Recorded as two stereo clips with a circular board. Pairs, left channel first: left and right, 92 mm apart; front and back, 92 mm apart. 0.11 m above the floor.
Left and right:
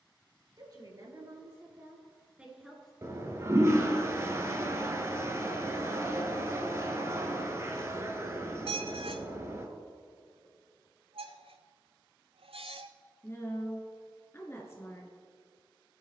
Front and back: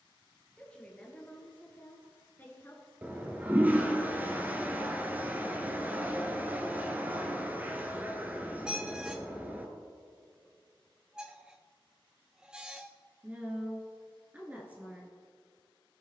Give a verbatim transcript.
Don't you remember Mama said that? They helped uh, No, I'm not smart.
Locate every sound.
0.6 s a woman speaking: 75° right, 2.0 m; by 2.9 s 5° left, 1.4 m
3.0 s a toilet flushing: 125° right, 1.0 m
8.7 s a squeak: 100° right, 0.6 m
13.2 s a woman speaking: 120° left, 1.3 m